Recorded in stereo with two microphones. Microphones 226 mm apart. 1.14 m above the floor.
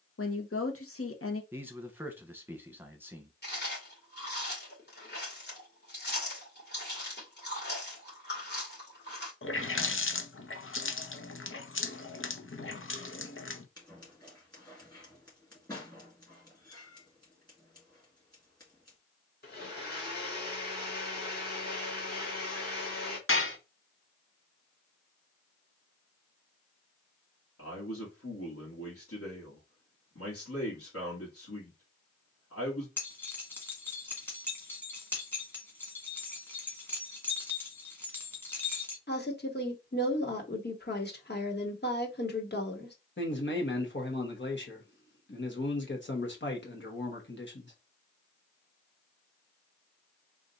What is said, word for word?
When you go to see any These were the first of the species I had seen. I was a fool and wasted ale. My slaves found it sweet. I was... Positively, no lot would be priced higher than five hundred dollars. Things may mend for him on the glacier, and his wounds get some respite under warmer conditions.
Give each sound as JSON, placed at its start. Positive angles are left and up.
{"t": 0.2, "sound": "a woman speaking", "side_deg": 75, "distance_m": 1.2}
{"t": 1.5, "sound": "a man speaking", "side_deg": -10, "distance_m": 1.0}
{"t": 3.4, "sound": "chewing", "side_deg": 50, "distance_m": 2.5}
{"t": 9.4, "sound": "a running tap", "side_deg": 60, "distance_m": 0.7}
{"t": 13.8, "sound": "scissors", "side_deg": 20, "distance_m": 2.0}
{"t": 19.4, "sound": "a blender", "side_deg": 45, "distance_m": 1.6}
{"t": 23.3, "sound": "dishes clattering", "side_deg": 65, "distance_m": 1.2}
{"t": 27.6, "sound": "a man speaking", "side_deg": 70, "distance_m": 1.6}
{"t": 33.0, "sound": "keys jangling", "side_deg": 10, "distance_m": 1.3}
{"t": 39.1, "sound": "a woman speaking", "side_deg": 45, "distance_m": 1.3}
{"t": 43.2, "sound": "a man speaking", "side_deg": 55, "distance_m": 1.1}